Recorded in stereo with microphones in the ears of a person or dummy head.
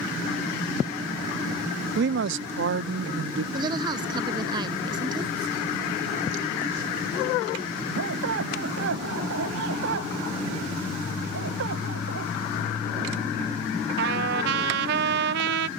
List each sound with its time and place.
1.9 s a man speaking: 60° right (ahead or behind); by 3.4 s 75° right (ahead or behind)
3.5 s a woman speaking: 25° right (ahead or behind)
8.0 s a squeak: 75° right (ahead or behind)
14.0 s a trumpet: 65° right (ahead or behind)